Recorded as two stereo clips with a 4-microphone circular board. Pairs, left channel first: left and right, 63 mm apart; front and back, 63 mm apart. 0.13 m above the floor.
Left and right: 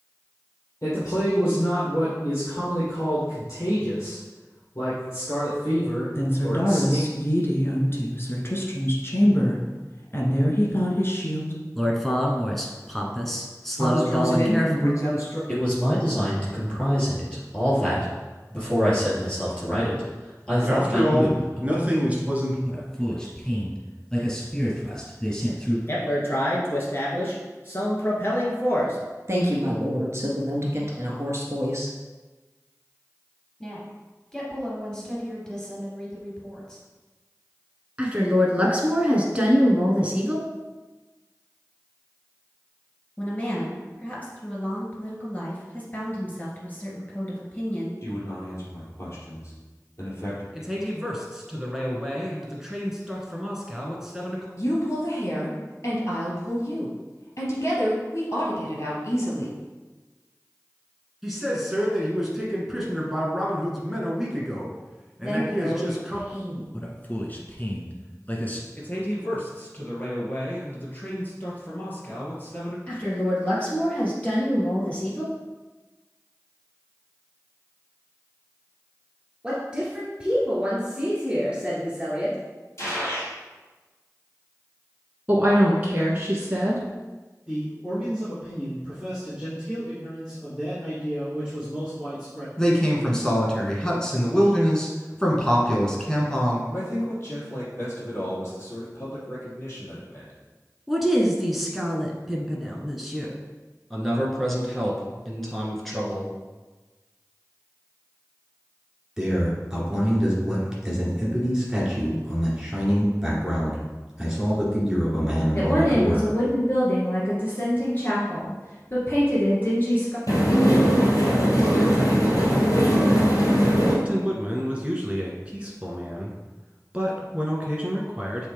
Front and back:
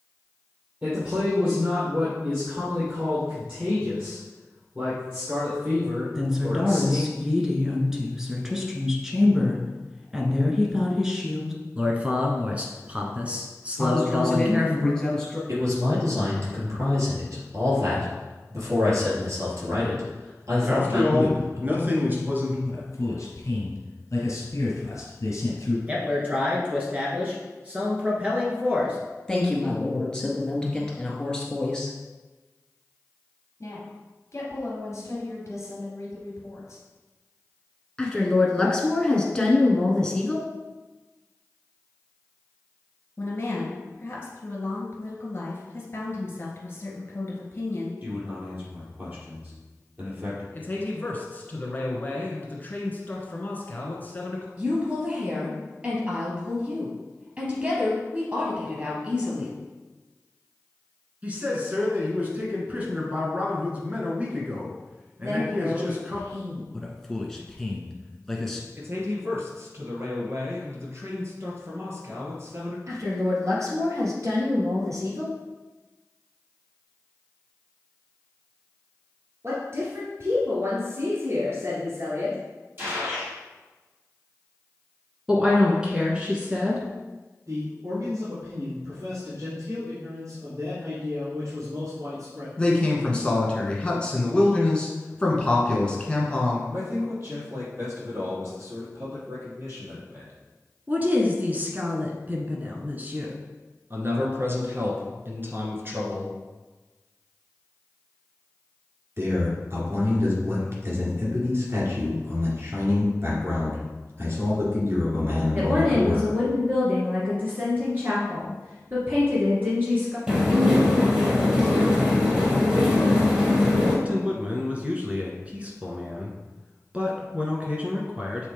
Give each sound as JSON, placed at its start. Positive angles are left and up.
{"t": 0.8, "sound": "a man speaking", "azimuth_deg": 125, "distance_m": 3.0}
{"t": 6.2, "sound": "a woman speaking", "azimuth_deg": 105, "distance_m": 1.4}
{"t": 11.8, "sound": "a man speaking", "azimuth_deg": 170, "distance_m": 1.1}
{"t": 13.8, "sound": "a man speaking", "azimuth_deg": 80, "distance_m": 2.0}
{"t": 15.5, "sound": "a man speaking", "azimuth_deg": 160, "distance_m": 3.0}
{"t": 20.6, "sound": "a man speaking", "azimuth_deg": -145, "distance_m": 1.6}
{"t": 22.6, "sound": "a man speaking", "azimuth_deg": 10, "distance_m": 2.5}
{"t": 25.9, "sound": "a man speaking", "azimuth_deg": 125, "distance_m": 1.6}
{"t": 29.3, "sound": "a woman speaking", "azimuth_deg": -70, "distance_m": 1.7}
{"t": 33.6, "sound": "a woman speaking", "azimuth_deg": 15, "distance_m": 2.5}
{"t": 38.0, "sound": "a woman speaking", "azimuth_deg": -55, "distance_m": 1.1}
{"t": 43.2, "sound": "a woman speaking", "azimuth_deg": 35, "distance_m": 1.9}
{"t": 48.0, "sound": "a man speaking", "azimuth_deg": 125, "distance_m": 3.0}
{"t": 50.5, "sound": "a man speaking", "azimuth_deg": -15, "distance_m": 1.4}
{"t": 54.6, "sound": "a woman speaking", "azimuth_deg": 115, "distance_m": 3.0}
{"t": 61.2, "sound": "a man speaking", "azimuth_deg": -170, "distance_m": 1.6}
{"t": 65.2, "sound": "a woman speaking", "azimuth_deg": -170, "distance_m": 2.5}
{"t": 66.7, "sound": "a man speaking", "azimuth_deg": 75, "distance_m": 1.2}
{"t": 68.8, "sound": "a man speaking", "azimuth_deg": 145, "distance_m": 2.0}
{"t": 72.9, "sound": "a woman speaking", "azimuth_deg": 155, "distance_m": 2.5}
{"t": 79.4, "sound": "a woman speaking", "azimuth_deg": -160, "distance_m": 1.9}
{"t": 82.8, "sound": "a gunshot", "azimuth_deg": 130, "distance_m": 3.0}
{"t": 85.3, "sound": "a woman speaking", "azimuth_deg": -115, "distance_m": 1.3}
{"t": 87.5, "sound": "a man speaking", "azimuth_deg": 170, "distance_m": 3.0}
{"t": 92.6, "sound": "a man speaking", "azimuth_deg": 35, "distance_m": 1.4}
{"t": 96.7, "sound": "a man speaking", "azimuth_deg": 135, "distance_m": 3.0}
{"t": 100.9, "sound": "a woman speaking", "azimuth_deg": -175, "distance_m": 1.1}
{"t": 103.9, "sound": "a man speaking", "azimuth_deg": 175, "distance_m": 1.5}
{"t": 109.2, "sound": "a man speaking", "azimuth_deg": -170, "distance_m": 2.5}
{"t": 115.5, "sound": "a woman speaking", "azimuth_deg": 135, "distance_m": 1.7}
{"t": 120.3, "sound": "dishes clattering", "azimuth_deg": 110, "distance_m": 2.5}
{"t": 124.0, "sound": "a man speaking", "azimuth_deg": -140, "distance_m": 1.2}